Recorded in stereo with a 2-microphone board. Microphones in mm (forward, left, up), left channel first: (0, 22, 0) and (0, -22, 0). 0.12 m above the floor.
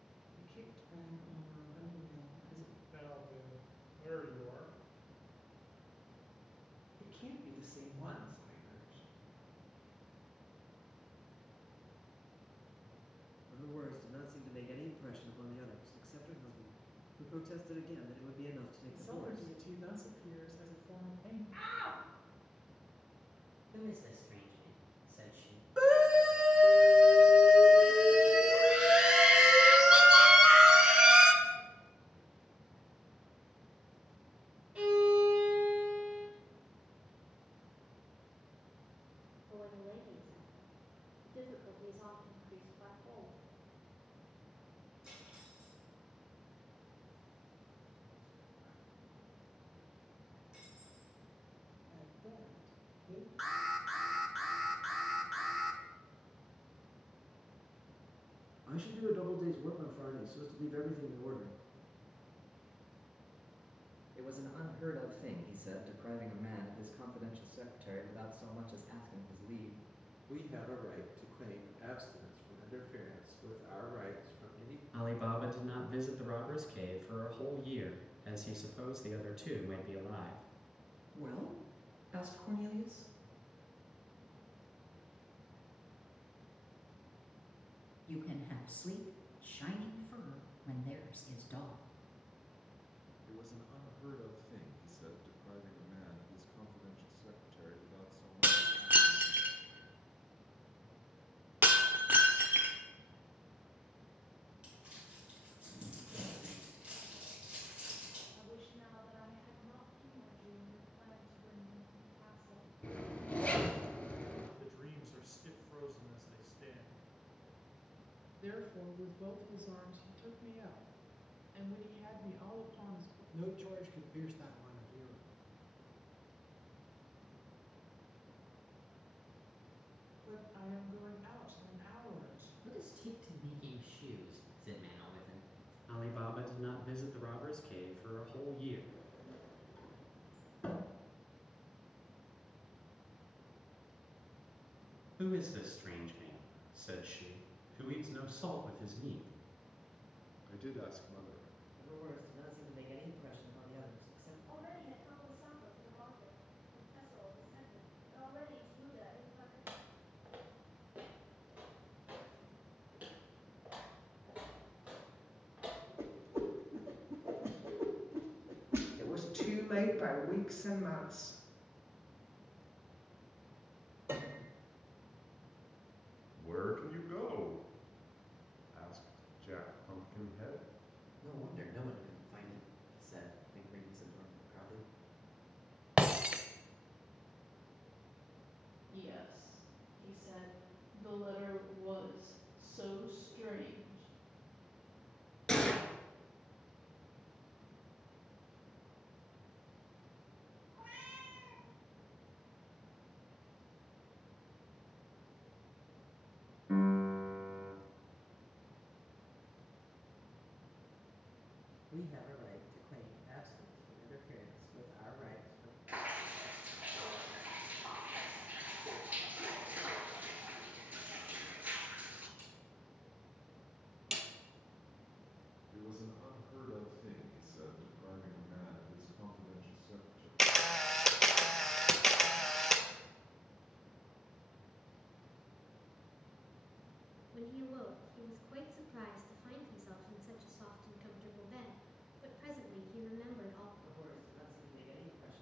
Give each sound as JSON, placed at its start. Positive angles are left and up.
{"t": 0.4, "sound": "a woman speaking", "side_deg": 5, "distance_m": 2.5}
{"t": 2.9, "sound": "a man speaking", "side_deg": 20, "distance_m": 1.7}
{"t": 7.0, "sound": "a woman speaking", "side_deg": -25, "distance_m": 3.0}
{"t": 13.5, "sound": "a man speaking", "side_deg": 10, "distance_m": 1.1}
{"t": 18.9, "sound": "a woman speaking", "side_deg": 5, "distance_m": 3.0}
{"t": 21.5, "sound": "a shout", "side_deg": 5, "distance_m": 2.0}
{"t": 23.7, "sound": "a man speaking", "side_deg": -50, "distance_m": 1.8}
{"t": 25.8, "sound": "a scream", "side_deg": -20, "distance_m": 1.1}
{"t": 34.8, "sound": "a violin", "side_deg": -25, "distance_m": 1.2}
{"t": 39.5, "sound": "a woman speaking", "side_deg": -50, "distance_m": 3.0}
{"t": 45.0, "sound": "cutlery clinking", "side_deg": -15, "distance_m": 3.5}
{"t": 51.9, "sound": "a woman speaking", "side_deg": -5, "distance_m": 2.0}
{"t": 53.4, "sound": "an alarm", "side_deg": -5, "distance_m": 0.8}
{"t": 58.7, "sound": "a man speaking", "side_deg": -25, "distance_m": 1.2}
{"t": 64.2, "sound": "a man speaking", "side_deg": -35, "distance_m": 1.5}
{"t": 70.3, "sound": "a man speaking", "side_deg": -30, "distance_m": 2.5}
{"t": 74.9, "sound": "a man speaking", "side_deg": -15, "distance_m": 1.3}
{"t": 81.1, "sound": "a woman speaking", "side_deg": -40, "distance_m": 1.6}
{"t": 88.1, "sound": "a woman speaking", "side_deg": 40, "distance_m": 1.4}
{"t": 93.2, "sound": "a man speaking", "side_deg": 0, "distance_m": 1.2}
{"t": 98.4, "sound": "breaking glass", "side_deg": -60, "distance_m": 0.9}
{"t": 104.6, "sound": "crumpling", "side_deg": -20, "distance_m": 3.5}
{"t": 108.3, "sound": "a woman speaking", "side_deg": 0, "distance_m": 3.0}
{"t": 112.8, "sound": "a zipper", "side_deg": 30, "distance_m": 1.1}
{"t": 114.6, "sound": "a man speaking", "side_deg": 0, "distance_m": 1.1}
{"t": 118.4, "sound": "a woman speaking", "side_deg": -35, "distance_m": 1.4}
{"t": 123.3, "sound": "a man speaking", "side_deg": -20, "distance_m": 1.2}
{"t": 130.3, "sound": "a woman speaking", "side_deg": -65, "distance_m": 2.5}
{"t": 132.6, "sound": "a man speaking", "side_deg": -25, "distance_m": 1.8}
{"t": 135.9, "sound": "a man speaking", "side_deg": 20, "distance_m": 1.4}
{"t": 138.9, "sound": "a sliding door", "side_deg": 25, "distance_m": 1.1}
{"t": 145.2, "sound": "a man speaking", "side_deg": -25, "distance_m": 1.7}
{"t": 150.5, "sound": "a man speaking", "side_deg": 20, "distance_m": 1.2}
{"t": 151.8, "sound": "a man speaking", "side_deg": -55, "distance_m": 2.5}
{"t": 154.5, "sound": "a woman speaking", "side_deg": -45, "distance_m": 2.5}
{"t": 159.7, "sound": "footsteps", "side_deg": -50, "distance_m": 1.0}
{"t": 166.0, "sound": "a whoosh", "side_deg": -75, "distance_m": 1.5}
{"t": 169.0, "sound": "a woman speaking", "side_deg": 10, "distance_m": 1.9}
{"t": 174.1, "sound": "a piano", "side_deg": -70, "distance_m": 0.8}
{"t": 176.4, "sound": "a man speaking", "side_deg": 15, "distance_m": 1.2}
{"t": 181.2, "sound": "a man speaking", "side_deg": 5, "distance_m": 2.5}
{"t": 186.0, "sound": "breaking glass", "side_deg": -30, "distance_m": 0.7}
{"t": 188.9, "sound": "a woman speaking", "side_deg": -50, "distance_m": 3.0}
{"t": 195.5, "sound": "a gunshot", "side_deg": 15, "distance_m": 0.9}
{"t": 200.7, "sound": "a cat meowing", "side_deg": -40, "distance_m": 1.9}
{"t": 206.7, "sound": "a piano", "side_deg": -45, "distance_m": 2.5}
{"t": 211.9, "sound": "a man speaking", "side_deg": -60, "distance_m": 2.0}
{"t": 215.9, "sound": "dripping", "side_deg": -45, "distance_m": 0.7}
{"t": 222.4, "sound": "a snare drum", "side_deg": -50, "distance_m": 2.5}
{"t": 224.1, "sound": "a snare drum", "side_deg": -10, "distance_m": 1.2}
{"t": 225.7, "sound": "a man speaking", "side_deg": -25, "distance_m": 2.0}
{"t": 230.4, "sound": "a camera shutter", "side_deg": 10, "distance_m": 0.6}
{"t": 237.3, "sound": "a woman speaking", "side_deg": -15, "distance_m": 1.3}
{"t": 243.8, "sound": "a man speaking", "side_deg": -35, "distance_m": 3.0}